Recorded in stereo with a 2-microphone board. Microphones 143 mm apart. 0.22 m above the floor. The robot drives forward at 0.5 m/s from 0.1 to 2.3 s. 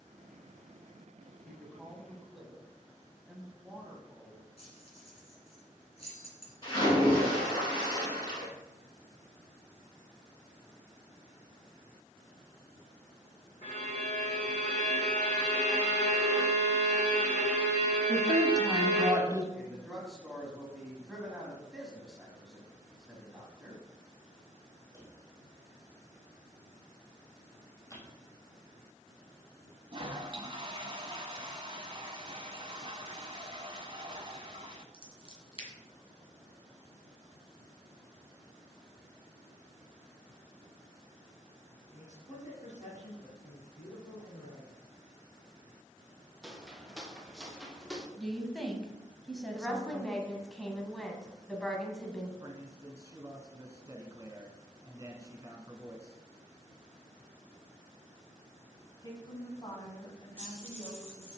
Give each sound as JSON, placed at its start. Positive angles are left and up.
{"t": 1.4, "sound": "a woman speaking", "side_deg": 0, "distance_m": 1.6}
{"t": 4.6, "sound": "keys jangling", "side_deg": 45, "distance_m": 2.5}
{"t": 6.6, "sound": "a splash", "side_deg": 35, "distance_m": 3.5}
{"t": 13.6, "sound": "a violin", "side_deg": 50, "distance_m": 2.5}
{"t": 18.1, "sound": "a woman speaking", "side_deg": -25, "distance_m": 1.3}
{"t": 19.5, "sound": "a man speaking", "side_deg": -5, "distance_m": 1.5}
{"t": 24.9, "sound": "a drawer", "side_deg": 20, "distance_m": 3.0}
{"t": 29.9, "sound": "a toilet flushing", "side_deg": -40, "distance_m": 0.9}
{"t": 34.9, "sound": "scissors", "side_deg": 40, "distance_m": 1.9}
{"t": 41.9, "sound": "a man speaking", "side_deg": 65, "distance_m": 3.0}
{"t": 46.4, "sound": "footsteps", "side_deg": -5, "distance_m": 1.6}
{"t": 48.2, "sound": "a woman speaking", "side_deg": 0, "distance_m": 1.0}
{"t": 49.5, "sound": "a woman speaking", "side_deg": 5, "distance_m": 1.3}
{"t": 52.4, "sound": "a man speaking", "side_deg": -20, "distance_m": 1.9}
{"t": 59.0, "sound": "a woman speaking", "side_deg": 35, "distance_m": 1.4}
{"t": 60.4, "sound": "keys jangling", "side_deg": 55, "distance_m": 2.0}